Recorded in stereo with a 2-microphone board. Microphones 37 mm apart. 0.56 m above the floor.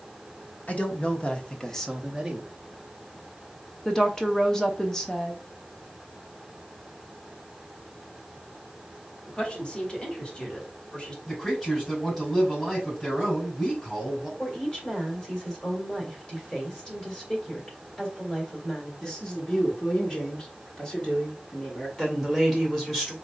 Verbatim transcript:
I don't know that I think I saw them anyway. The doctor rose up and said, The question seemed to interest Judith. She... The creatures that want to live a life of their own, we call... For each man sees his own life defaced and disfigured as the life of man. This is the view of William James, Professor Dewey, and the American. Then the lady was restored.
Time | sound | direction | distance
0.7 | a man speaking | 45° left (ahead or behind) | 1.0 m
3.9 | a woman speaking | 15° left (ahead or behind) | 0.7 m
9.3 | a woman speaking | 25° left (ahead or behind) | 1.6 m
11.3 | a man speaking | 15° left (ahead or behind) | 3 m
14.4 | a woman speaking | 25° left (ahead or behind) | 2 m
19.0 | a man speaking | 25° left (ahead or behind) | 1.5 m
22.0 | a woman speaking | 15° left (ahead or behind) | 1.7 m